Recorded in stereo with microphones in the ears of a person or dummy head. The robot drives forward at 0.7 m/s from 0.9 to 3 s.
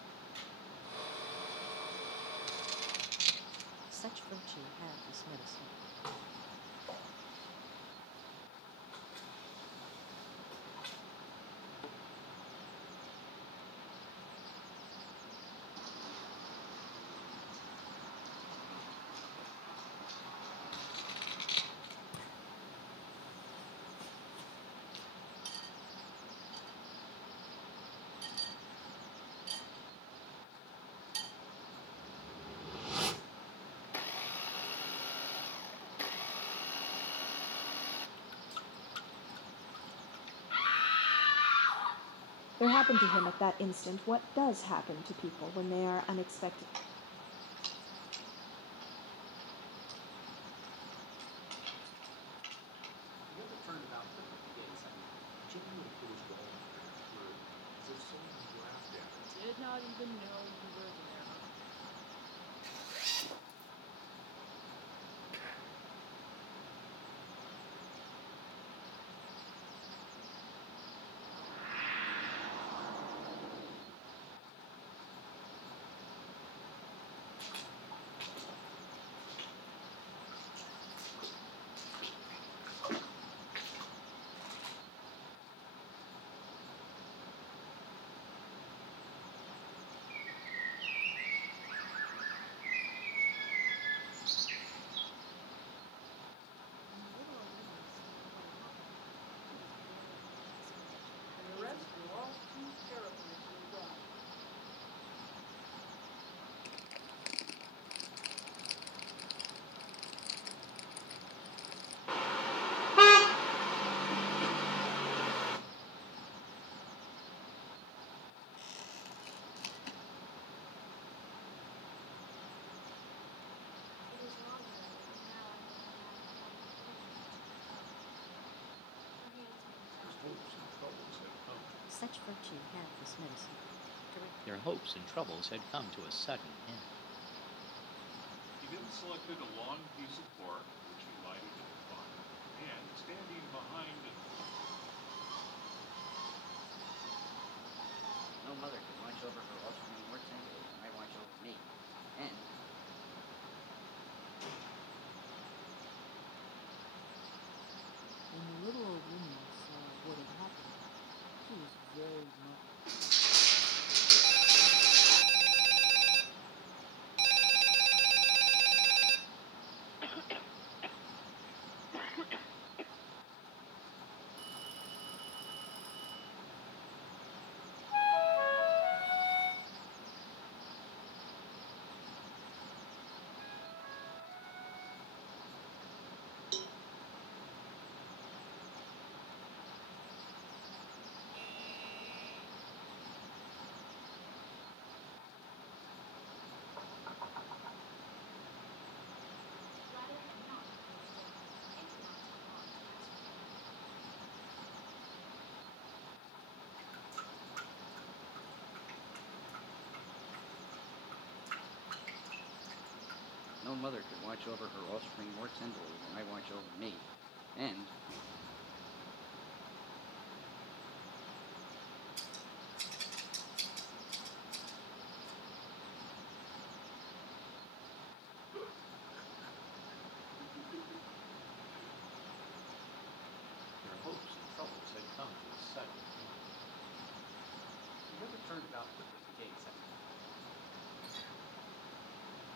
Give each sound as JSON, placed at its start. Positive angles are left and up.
{"t": 0.3, "sound": "a clap", "side_deg": -30, "distance_m": 9.5}
{"t": 2.5, "sound": "scissors", "side_deg": -75, "distance_m": 3.0}
{"t": 3.9, "sound": "a woman speaking", "side_deg": -35, "distance_m": 0.9}
{"t": 6.0, "sound": "dishes clattering", "side_deg": 10, "distance_m": 5.0}
{"t": 11.8, "sound": "a thud", "side_deg": 35, "distance_m": 1.7}
{"t": 15.8, "sound": "running footsteps", "side_deg": -55, "distance_m": 3.0}
{"t": 20.7, "sound": "scissors", "side_deg": 30, "distance_m": 1.8}
{"t": 22.1, "sound": "footsteps", "side_deg": 55, "distance_m": 3.5}
{"t": 25.4, "sound": "cutlery clinking", "side_deg": -40, "distance_m": 1.7}
{"t": 31.9, "sound": "a whoosh", "side_deg": -5, "distance_m": 2.0}
{"t": 33.8, "sound": "a blender", "side_deg": 15, "distance_m": 0.9}
{"t": 38.2, "sound": "a running tap", "side_deg": 35, "distance_m": 2.5}
{"t": 40.5, "sound": "a scream", "side_deg": 35, "distance_m": 1.3}
{"t": 42.6, "sound": "a woman speaking", "side_deg": 30, "distance_m": 0.8}
{"t": 46.7, "sound": "keys jangling", "side_deg": -40, "distance_m": 4.5}
{"t": 53.3, "sound": "a man speaking", "side_deg": -20, "distance_m": 5.5}
{"t": 55.4, "sound": "a man speaking", "side_deg": -70, "distance_m": 5.0}
{"t": 59.3, "sound": "a woman speaking", "side_deg": -40, "distance_m": 0.9}
{"t": 62.6, "sound": "a zipper", "side_deg": -60, "distance_m": 4.5}
{"t": 65.3, "sound": "whispering", "side_deg": -15, "distance_m": 1.2}
{"t": 71.2, "sound": "a whoosh", "side_deg": -40, "distance_m": 5.0}
{"t": 77.4, "sound": "footsteps", "side_deg": -30, "distance_m": 8.5}
{"t": 84.3, "sound": "a pop", "side_deg": -20, "distance_m": 9.0}
{"t": 90.1, "sound": "a bird", "side_deg": -50, "distance_m": 0.8}
{"t": 96.9, "sound": "a woman speaking", "side_deg": -75, "distance_m": 1.7}
{"t": 101.3, "sound": "a woman speaking", "side_deg": -5, "distance_m": 5.0}
{"t": 106.7, "sound": "crushing", "side_deg": 55, "distance_m": 0.7}
{"t": 112.1, "sound": "a car horn", "side_deg": 5, "distance_m": 3.5}
{"t": 118.6, "sound": "a squeak", "side_deg": 50, "distance_m": 1.9}
{"t": 124.1, "sound": "a woman speaking", "side_deg": -60, "distance_m": 5.5}
{"t": 130.0, "sound": "a man speaking", "side_deg": -70, "distance_m": 4.0}
{"t": 131.9, "sound": "a woman speaking", "side_deg": 40, "distance_m": 0.6}
{"t": 134.5, "sound": "a man speaking", "side_deg": 0, "distance_m": 0.8}
{"t": 138.6, "sound": "a man speaking", "side_deg": 10, "distance_m": 4.5}
{"t": 144.2, "sound": "a bird", "side_deg": -65, "distance_m": 4.0}
{"t": 148.4, "sound": "a man speaking", "side_deg": -10, "distance_m": 2.5}
{"t": 154.4, "sound": "a gunshot", "side_deg": 40, "distance_m": 1.0}
{"t": 158.3, "sound": "a woman speaking", "side_deg": 55, "distance_m": 1.0}
{"t": 162.9, "sound": "crushing", "side_deg": -60, "distance_m": 1.1}
{"t": 164.2, "sound": "a ringtone", "side_deg": -35, "distance_m": 3.0}
{"t": 170.0, "sound": "a cough", "side_deg": 10, "distance_m": 0.9}
{"t": 174.4, "sound": "a phone ringing", "side_deg": -40, "distance_m": 1.7}
{"t": 177.9, "sound": "a flute", "side_deg": 30, "distance_m": 1.2}
{"t": 183.4, "sound": "a flute", "side_deg": -55, "distance_m": 1.3}
{"t": 186.5, "sound": "a cowbell", "side_deg": -60, "distance_m": 0.9}
{"t": 191.3, "sound": "a buzzer", "side_deg": -40, "distance_m": 1.2}
{"t": 196.8, "sound": "knocking", "side_deg": -5, "distance_m": 6.5}
{"t": 199.8, "sound": "a woman speaking", "side_deg": -45, "distance_m": 7.5}
{"t": 206.8, "sound": "a running tap", "side_deg": -50, "distance_m": 5.5}
{"t": 213.6, "sound": "a man speaking", "side_deg": 0, "distance_m": 1.0}
{"t": 218.1, "sound": "an explosion", "side_deg": -15, "distance_m": 4.0}
{"t": 222.2, "sound": "scissors", "side_deg": -40, "distance_m": 5.5}
{"t": 228.5, "sound": "a giggle", "side_deg": -5, "distance_m": 9.5}
{"t": 233.8, "sound": "a man speaking", "side_deg": -10, "distance_m": 4.5}
{"t": 238.1, "sound": "a man speaking", "side_deg": 15, "distance_m": 3.5}
{"t": 241.0, "sound": "a guitar", "side_deg": -55, "distance_m": 7.0}